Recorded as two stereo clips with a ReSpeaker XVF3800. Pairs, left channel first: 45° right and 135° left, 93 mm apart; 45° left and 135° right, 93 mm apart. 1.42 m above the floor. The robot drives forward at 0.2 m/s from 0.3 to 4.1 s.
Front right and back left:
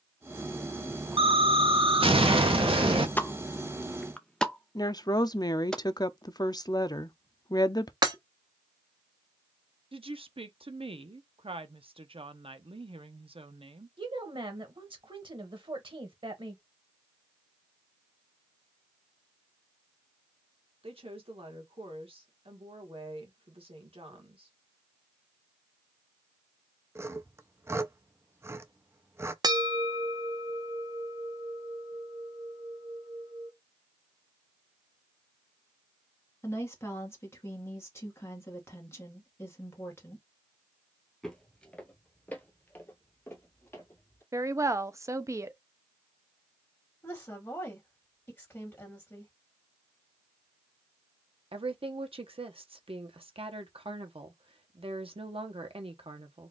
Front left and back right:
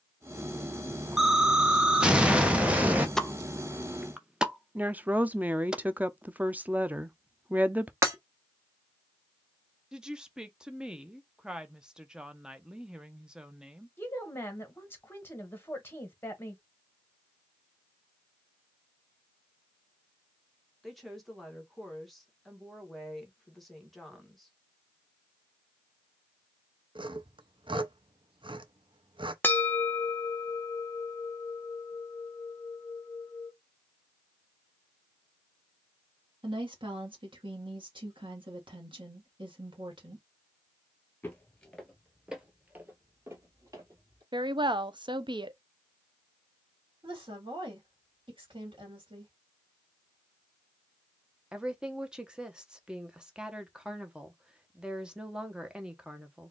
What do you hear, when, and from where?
1.2 s an explosion: 140° left, 0.8 m; by 3.1 s 150° left, 1.1 m
3.2 s a pop: 30° right, 0.6 m; by 5.8 s 95° right, 0.6 m
4.8 s a woman speaking: 65° right, 0.5 m
8.0 s breaking glass: 165° left, 1.5 m
9.9 s a woman speaking: 145° left, 0.7 m
14.0 s a woman speaking: 110° left, 1.5 m
20.8 s a woman speaking: 135° left, 1.6 m
26.9 s sawing: 165° right, 0.5 m
29.4 s a bell: 110° left, 0.7 m
36.4 s a woman speaking: 105° right, 1.2 m
41.2 s footsteps: 35° left, 1.4 m; by 44.2 s 100° right, 2 m
44.3 s a woman speaking: 170° right, 0.5 m
47.0 s a woman speaking: 105° right, 1.9 m
51.5 s a woman speaking: 145° left, 1.0 m